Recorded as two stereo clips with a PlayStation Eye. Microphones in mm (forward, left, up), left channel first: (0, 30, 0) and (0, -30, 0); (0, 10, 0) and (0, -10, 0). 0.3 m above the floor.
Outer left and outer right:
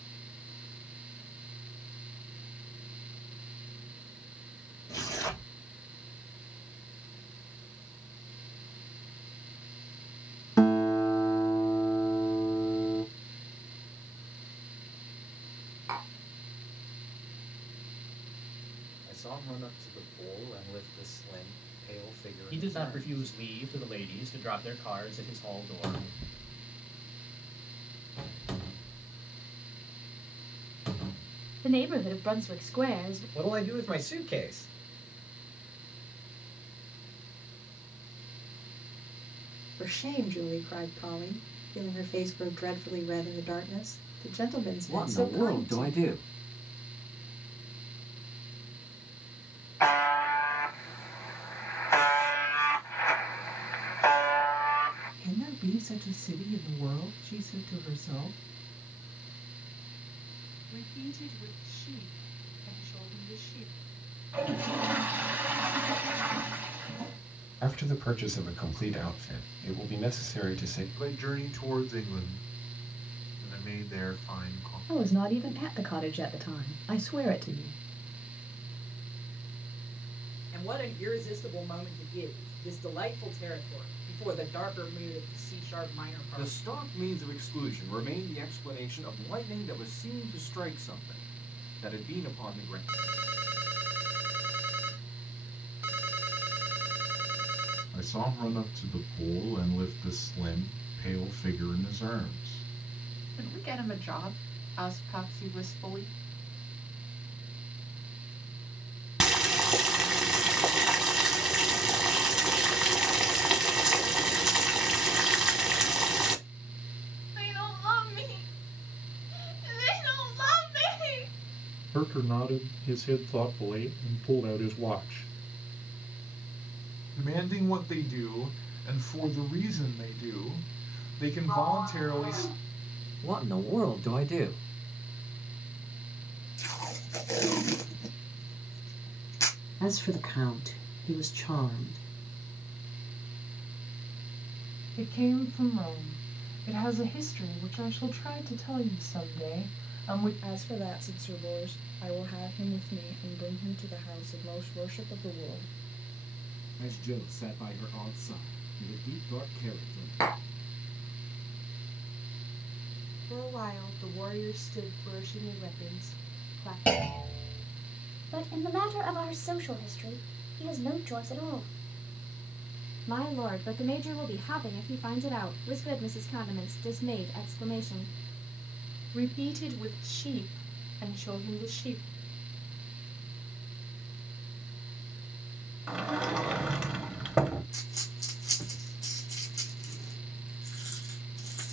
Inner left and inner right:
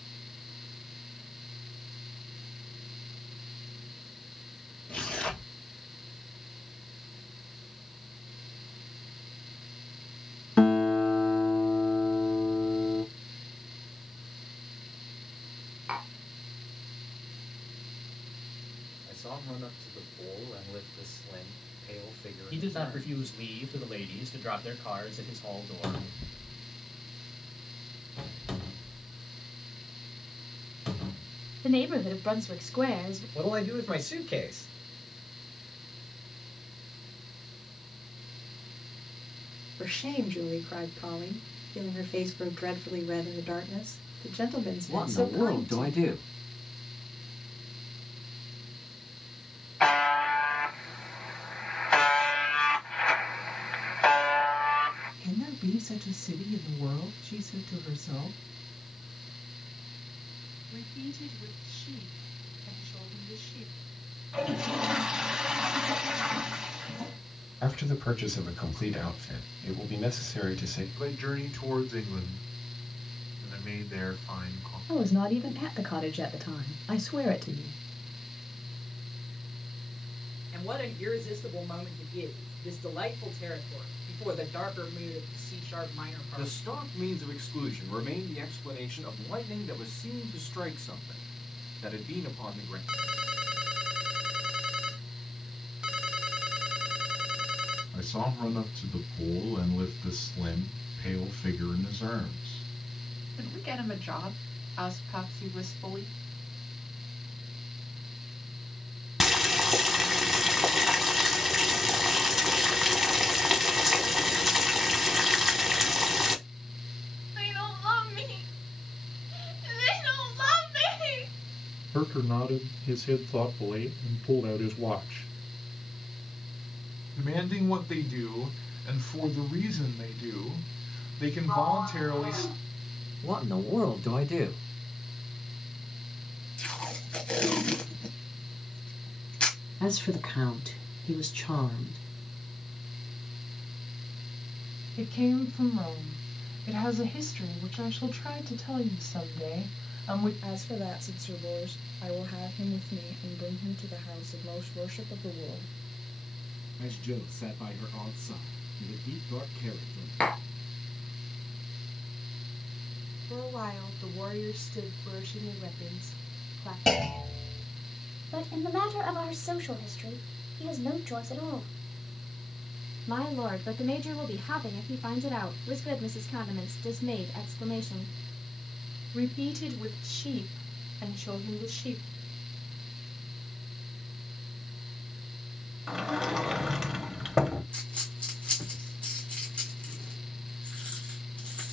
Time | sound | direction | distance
4.9 | tearing paper | 70° left (ahead or behind) | 2 m
10.6 | a guitar | 60° left (ahead or behind) | 1.7 m
15.9 | tapping | 70° right (ahead or behind) | 0.8 m
19.1 | a man speaking | 65° left (ahead or behind) | 2.5 m
22.5 | a man speaking | 10° left (ahead or behind) | 1.3 m
25.8 | a cupboard door | 5° right (ahead or behind) | 0.9 m
31.6 | a woman speaking | 25° right (ahead or behind) | 1.0 m
33.4 | a man speaking | 5° right (ahead or behind) | 1.5 m
39.8 | a woman speaking | 60° left (ahead or behind) | 2.5 m
44.9 | a man speaking | 40° left (ahead or behind) | 1.6 m
49.8 | a buzzer | 55° left (ahead or behind) | 1.0 m
55.2 | a woman speaking | 25° right (ahead or behind) | 1.5 m
60.7 | a woman speaking | 35° left (ahead or behind) | 3 m
64.3 | a toilet flushing | 30° right (ahead or behind) | 0.5 m
67.6 | a man speaking | 20° left (ahead or behind) | 2 m
70.9 | a man speaking | 55° left (ahead or behind) | 3 m
74.9 | a woman speaking | 20° left (ahead or behind) | 0.9 m
80.5 | a woman speaking | 50° left (ahead or behind) | 2.5 m
86.4 | a man speaking | 30° left (ahead or behind) | 3 m
92.9 | a ringtone | 35° right (ahead or behind) | 1.0 m
97.9 | a man speaking | 60° left (ahead or behind) | 3 m
103.4 | a woman speaking | 20° left (ahead or behind) | 2 m
109.2 | boiling | 5° right (ahead or behind) | 1.0 m
117.4 | crying | 50° left (ahead or behind) | 2.5 m
121.9 | a man speaking | 20° left (ahead or behind) | 1.8 m
127.2 | a man speaking | 60° left (ahead or behind) | 2 m
131.5 | a sliding door | 45° left (ahead or behind) | 2.5 m
133.2 | a man speaking | centre (ahead or behind) | 0.9 m
136.6 | tape being pulled | 60° left (ahead or behind) | 0.9 m
139.8 | a woman speaking | 60° left (ahead or behind) | 1.8 m
145.0 | a woman speaking | 45° left (ahead or behind) | 1.8 m
150.4 | a woman speaking | 15° left (ahead or behind) | 1.1 m
156.8 | a man speaking | 60° left (ahead or behind) | 1.8 m
160.2 | tapping | 90° left | 1.0 m
163.3 | a woman speaking | 65° left (ahead or behind) | 3 m
166.9 | a clunk | 20° left (ahead or behind) | 1.1 m
168.3 | a woman speaking | 15° right (ahead or behind) | 1.2 m
173.1 | a woman speaking | 45° left (ahead or behind) | 1.7 m
179.1 | a woman speaking | 5° left (ahead or behind) | 1.0 m
185.9 | a sliding door | 15° right (ahead or behind) | 0.7 m
187.7 | a dropped coin | 75° left (ahead or behind) | 2 m